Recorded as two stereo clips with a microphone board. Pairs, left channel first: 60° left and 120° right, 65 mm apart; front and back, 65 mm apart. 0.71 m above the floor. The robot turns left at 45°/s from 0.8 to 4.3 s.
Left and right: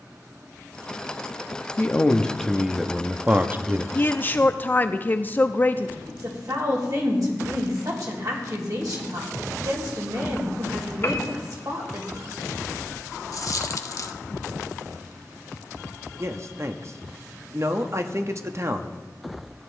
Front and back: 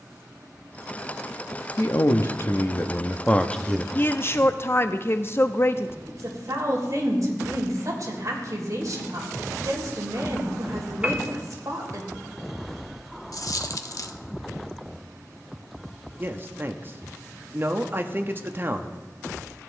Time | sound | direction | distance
1.8 | a man speaking | 5° left | 0.7 m
4.0 | a woman speaking | 35° left | 0.6 m
6.1 | a woman speaking | 145° right | 3 m
11.0 | a piano | 110° left | 1.1 m
13.3 | a dropped coin | 30° left | 0.6 m
16.2 | a man speaking | 135° right | 0.8 m